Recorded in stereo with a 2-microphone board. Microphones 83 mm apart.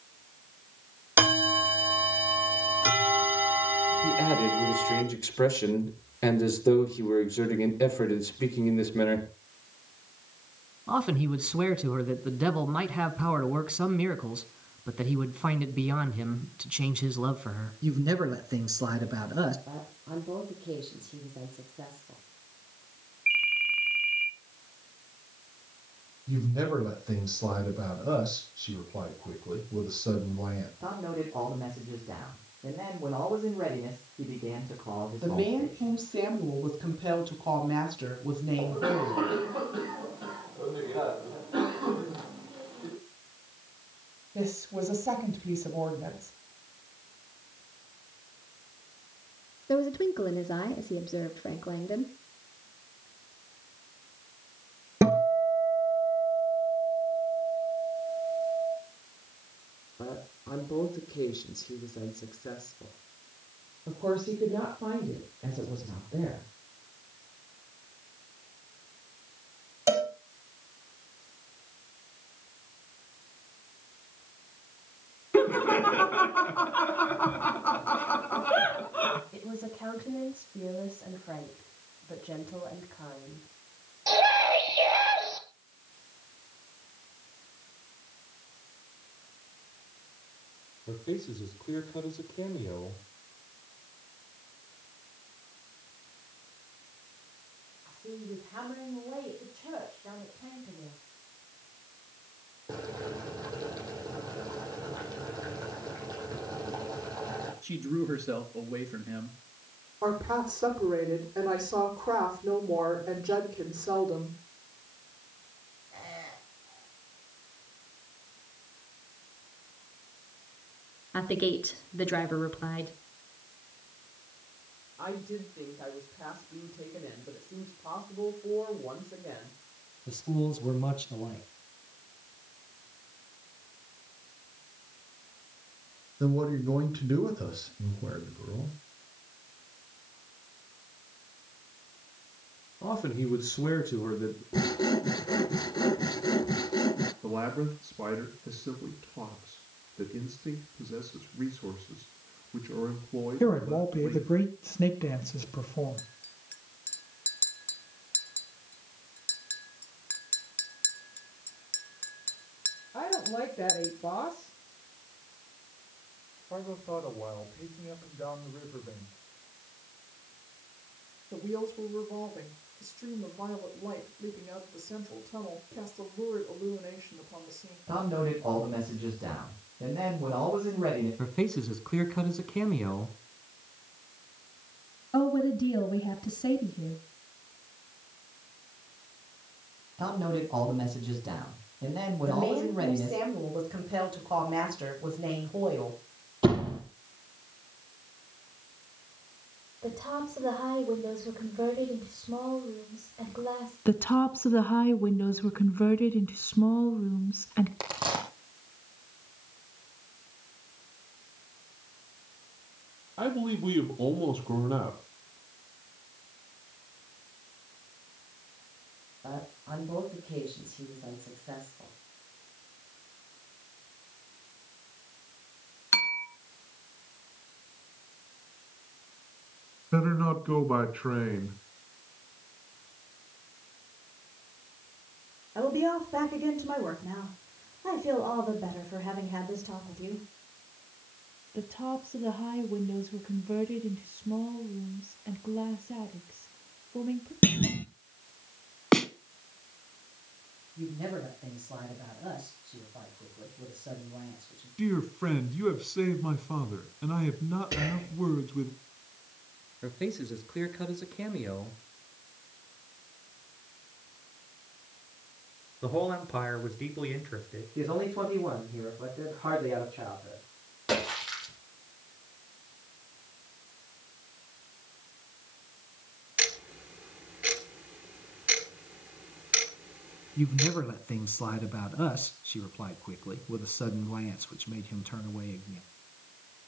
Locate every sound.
1.2 s a bell: 25° right (ahead or behind), 1.4 m
4.0 s a man speaking: 35° left (ahead or behind), 3.5 m
10.9 s a man speaking: 15° right (ahead or behind), 1.2 m
17.8 s a man speaking: 50° right (ahead or behind), 1.8 m
19.7 s a woman speaking: 75° right (ahead or behind), 4 m
23.3 s a ringtone: 5° right (ahead or behind), 0.8 m
26.3 s a man speaking: 50° right (ahead or behind), 6 m
30.8 s a man speaking: 50° right (ahead or behind), 5.5 m
35.2 s a woman speaking: 70° right (ahead or behind), 6 m
38.6 s a cough: 70° right (ahead or behind), 6 m
44.4 s a woman speaking: 45° right (ahead or behind), 5 m
49.7 s a woman speaking: 60° left (ahead or behind), 1.8 m
55.0 s a guitar: 35° right (ahead or behind), 1.3 m
60.0 s a woman speaking: 55° left (ahead or behind), 2 m
63.9 s a woman speaking: 70° right (ahead or behind), 4.5 m
69.9 s a cowbell: 40° right (ahead or behind), 4 m
75.3 s laughter: 25° left (ahead or behind), 1.2 m
79.3 s a woman speaking: 20° right (ahead or behind), 7.5 m
84.1 s a scream: 45° right (ahead or behind), 3 m
90.9 s a man speaking: 55° left (ahead or behind), 4 m
97.8 s a woman speaking: 80° right, 7 m
102.7 s boiling: 50° right (ahead or behind), 5.5 m
107.6 s a man speaking: 40° right (ahead or behind), 2.5 m
110.0 s a woman speaking: 60° right (ahead or behind), 6.5 m
115.9 s a squeak: 80° right, 6.5 m
121.1 s a woman speaking: 20° left (ahead or behind), 2.5 m
125.0 s a woman speaking: 35° right (ahead or behind), 5.5 m
130.1 s a man speaking: 15° left (ahead or behind), 5 m
136.2 s a man speaking: 55° right (ahead or behind), 3 m
142.8 s a man speaking: 40° left (ahead or behind), 2.5 m
144.5 s sawing: 60° left (ahead or behind), 0.5 m
147.2 s a man speaking: 45° right (ahead or behind), 2.5 m
153.4 s a man speaking: 35° left (ahead or behind), 3 m
156.0 s a clink: 20° left (ahead or behind), 0.7 m
162.9 s a woman speaking: 35° left (ahead or behind), 3 m
166.5 s a man speaking: 10° left (ahead or behind), 6.5 m
171.3 s a woman speaking: 40° right (ahead or behind), 4 m
177.9 s a man speaking: 80° right, 8 m
181.2 s a man speaking: 5° left (ahead or behind), 1.2 m
185.1 s a woman speaking: 65° left (ahead or behind), 2.5 m
190.0 s a man speaking: 75° right (ahead or behind), 6.5 m
192.3 s a woman speaking: 80° right, 7 m
196.4 s a door slam: 65° right (ahead or behind), 3 m
199.8 s a woman speaking: 60° right (ahead or behind), 9.5 m
203.8 s a woman speaking: 25° left (ahead or behind), 1.2 m
207.8 s a crack: 80° right, 3.5 m
213.2 s a man speaking: 70° right (ahead or behind), 3 m
219.2 s a woman speaking: 80° right, 10 m
225.9 s a bell: 35° left (ahead or behind), 1.9 m
229.9 s a man speaking: 15° right (ahead or behind), 1.5 m
235.6 s a woman speaking: 40° right (ahead or behind), 4.5 m
241.5 s a woman speaking: 25° right (ahead or behind), 3 m
247.4 s a clunk: 20° left (ahead or behind), 0.7 m
248.9 s a snare drum: 5° left (ahead or behind), 0.8 m
250.8 s a man speaking: 80° right, 9 m
254.8 s a man speaking: centre (ahead or behind), 1.4 m
257.7 s whispering: 50° right (ahead or behind), 2.5 m
259.8 s a man speaking: centre (ahead or behind), 2.5 m
265.8 s a man speaking: centre (ahead or behind), 2.5 m
267.8 s a man speaking: 80° right, 10 m
270.9 s a splash: centre (ahead or behind), 5 m
276.4 s ticking: 20° right (ahead or behind), 2.0 m
280.4 s a man speaking: 25° left (ahead or behind), 1.1 m